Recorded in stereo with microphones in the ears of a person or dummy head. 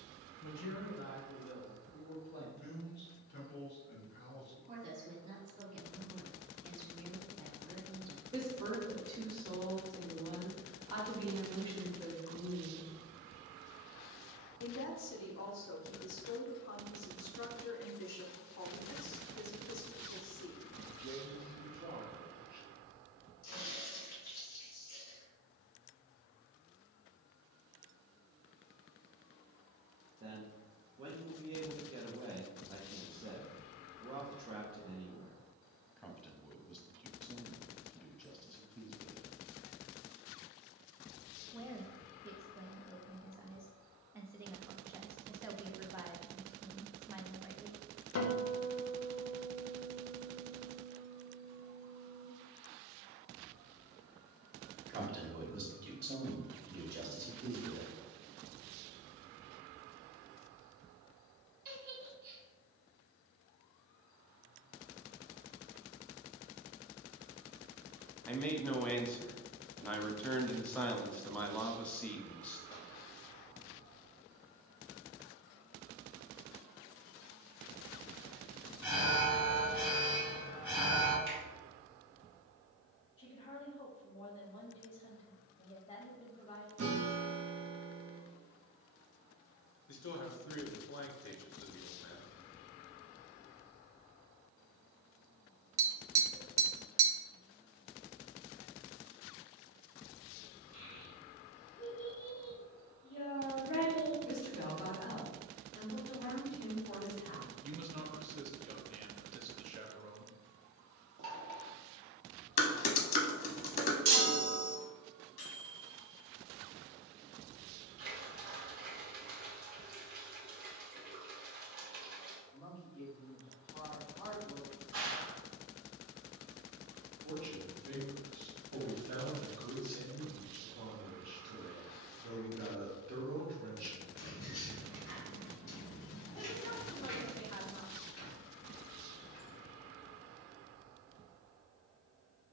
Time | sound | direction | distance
0.4 | a man speaking | 85° left | 1.0 m
2.6 | a man speaking | 50° left (ahead or behind) | 1.6 m
4.7 | a woman speaking | 40° right (ahead or behind) | 1.5 m
8.3 | a woman speaking | 25° right (ahead or behind) | 1.1 m
14.6 | a woman speaking | 65° left (ahead or behind) | 0.7 m
20.8 | a man speaking | 40° right (ahead or behind) | 1.0 m
23.4 | a crack | 45° left (ahead or behind) | 1.1 m
30.2 | a man speaking | 25° right (ahead or behind) | 0.6 m
36.0 | a man speaking | centre (ahead or behind) | 0.6 m
41.5 | a woman speaking | 10° right (ahead or behind) | 0.6 m
48.1 | a guitar | 85° left | 0.6 m
54.9 | a man speaking | 60° right (ahead or behind) | 1.7 m
61.6 | a giggle | 55° right (ahead or behind) | 1.5 m
68.3 | a man speaking | 10° left (ahead or behind) | 0.6 m
72.7 | a microwave | 25° left (ahead or behind) | 0.7 m
78.8 | an alarm | 10° right (ahead or behind) | 0.8 m
81.3 | a finger snap | 65° right (ahead or behind) | 1.7 m
83.2 | a woman speaking | 30° left (ahead or behind) | 0.9 m
86.8 | a guitar | 60° right (ahead or behind) | 0.9 m
89.9 | a man speaking | 80° left | 0.7 m
95.8 | tapping | 75° right (ahead or behind) | 0.5 m
100.7 | a child speaking | 45° left (ahead or behind) | 1.1 m
104.2 | a woman speaking | 40° left (ahead or behind) | 1.7 m
107.6 | a man speaking | 45° right (ahead or behind) | 0.8 m
111.2 | knocking | 65° right (ahead or behind) | 1.0 m
112.6 | typing on a keyboard | 50° left (ahead or behind) | 0.7 m
114.0 | a chime | 80° right | 0.8 m
115.4 | a microwave | 75° left (ahead or behind) | 1.3 m
118.0 | a splash | 55° right (ahead or behind) | 0.9 m
122.5 | a woman speaking | 20° left (ahead or behind) | 1.3 m
124.9 | a gunshot | 70° right (ahead or behind) | 1.3 m
127.2 | a man speaking | 65° right (ahead or behind) | 1.3 m
134.2 | keys jangling | 40° left (ahead or behind) | 1.2 m
136.3 | a woman speaking | 25° left (ahead or behind) | 0.8 m
138.2 | a squeak | 20° left (ahead or behind) | 1.6 m